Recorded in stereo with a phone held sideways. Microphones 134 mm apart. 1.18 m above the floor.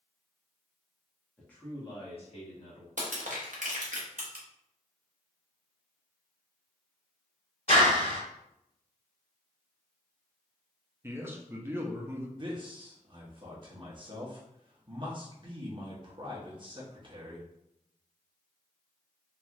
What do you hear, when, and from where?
1.4 s a man speaking: 5° left (ahead or behind), 1.2 m; by 2.9 s 65° left (ahead or behind), 1.8 m
3.0 s crushing: 65° right (ahead or behind), 0.8 m
7.7 s a clap: 55° left (ahead or behind), 2.0 m
11.0 s a man speaking: 20° right (ahead or behind), 0.6 m
12.4 s a man speaking: 40° right (ahead or behind), 0.9 m